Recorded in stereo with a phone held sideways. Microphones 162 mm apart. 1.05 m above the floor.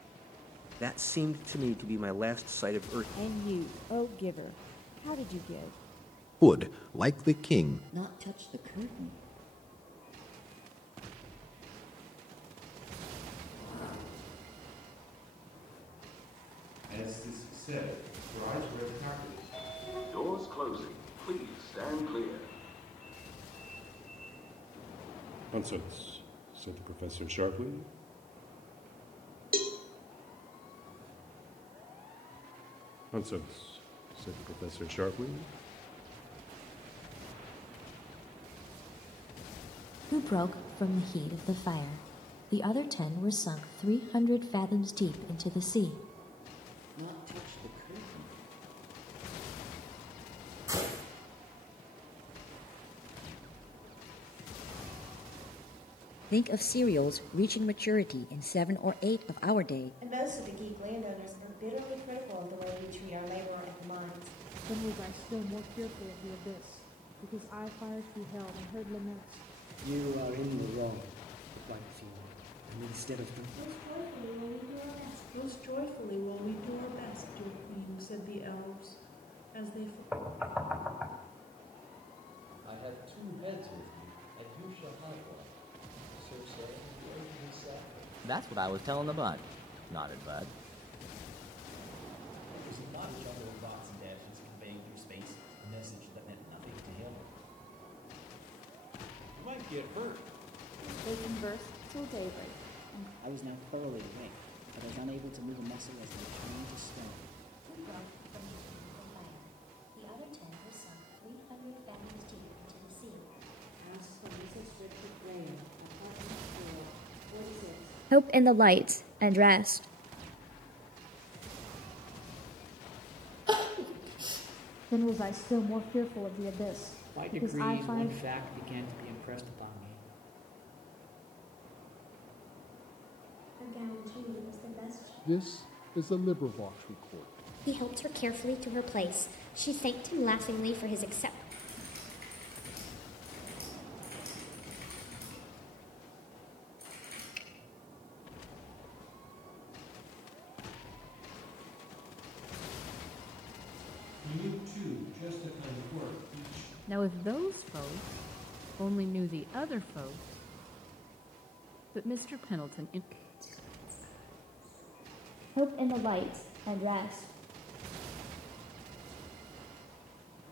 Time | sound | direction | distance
0.8 | a man speaking | 15° right (ahead or behind) | 0.7 m
3.2 | a woman speaking | 40° left (ahead or behind) | 0.7 m
6.4 | a man speaking | centre (ahead or behind) | 0.6 m
7.9 | a woman speaking | 50° right (ahead or behind) | 1.6 m
13.4 | a whoosh | 30° left (ahead or behind) | 7 m
16.9 | a man speaking | 60° right (ahead or behind) | 9.5 m
19.4 | a sliding door | centre (ahead or behind) | 3 m
25.5 | a man speaking | 45° right (ahead or behind) | 1.8 m
29.5 | a cowbell | 65° right (ahead or behind) | 2 m
33.1 | a man speaking | centre (ahead or behind) | 1.0 m
40.1 | a woman speaking | 25° left (ahead or behind) | 1.5 m
47.0 | a woman speaking | 60° right (ahead or behind) | 2.5 m
50.7 | a gunshot | 20° right (ahead or behind) | 6.5 m
56.3 | a woman speaking | 75° left (ahead or behind) | 0.7 m
60.0 | a woman speaking | 50° right (ahead or behind) | 5.5 m
64.7 | a woman speaking | 10° right (ahead or behind) | 1.6 m
69.8 | a man speaking | 80° right | 2.5 m
73.5 | a woman speaking | 80° right | 9.5 m
75.3 | a woman speaking | 65° left (ahead or behind) | 4 m
80.1 | knocking | 10° right (ahead or behind) | 4 m
82.7 | a man speaking | 35° right (ahead or behind) | 5 m
88.2 | a man speaking | 25° right (ahead or behind) | 1.0 m
92.5 | a man speaking | 60° right (ahead or behind) | 5.5 m
99.4 | a man speaking | 45° right (ahead or behind) | 3 m
101.0 | a woman speaking | 25° left (ahead or behind) | 2 m
103.2 | a man speaking | 55° right (ahead or behind) | 2 m
107.7 | a woman speaking | 30° right (ahead or behind) | 6.5 m
113.8 | a woman speaking | 75° right (ahead or behind) | 3.5 m
118.1 | a woman speaking | 65° right (ahead or behind) | 0.5 m
123.5 | crying | 30° right (ahead or behind) | 4 m
124.9 | a woman speaking | 15° left (ahead or behind) | 1.4 m
127.2 | a man speaking | 60° right (ahead or behind) | 3 m
133.6 | a woman speaking | 20° right (ahead or behind) | 5.5 m
135.2 | a man speaking | 35° left (ahead or behind) | 0.7 m
137.7 | a woman speaking | 55° left (ahead or behind) | 2.0 m
141.5 | typing on a keyboard | 70° right (ahead or behind) | 9 m
147.3 | a finger snap | 60° left (ahead or behind) | 3 m
154.2 | a man speaking | 40° right (ahead or behind) | 8.5 m
156.9 | a woman speaking | 10° right (ahead or behind) | 0.9 m
163.1 | whispering | 80° right | 2.5 m
165.6 | a woman speaking | 35° right (ahead or behind) | 1.8 m